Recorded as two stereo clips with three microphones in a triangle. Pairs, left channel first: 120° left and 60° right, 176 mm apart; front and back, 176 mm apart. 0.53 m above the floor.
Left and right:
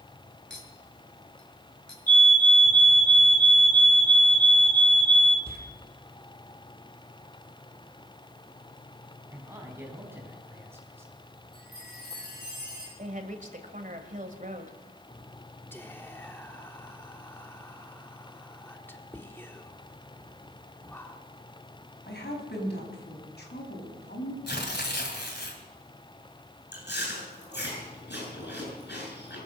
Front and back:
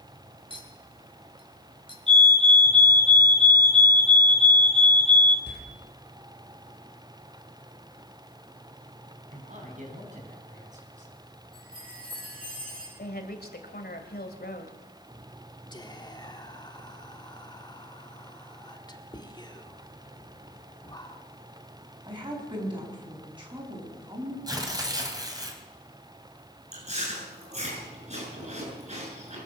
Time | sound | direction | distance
0.5 | a clink | 60° right | 2.5 m
2.1 | a fire alarm | 130° left | 2 m
5.5 | a door slam | straight behind | 4 m
9.3 | a man speaking | 135° right | 4.5 m
11.5 | a chime | 145° left | 8 m
13.0 | a woman speaking | 20° right | 1.9 m
15.7 | whispering | 50° left | 1.4 m
22.1 | a woman speaking | 120° left | 4.5 m
24.5 | tearing paper | 110° left | 2.5 m
26.7 | chewing | 130° left | 7.5 m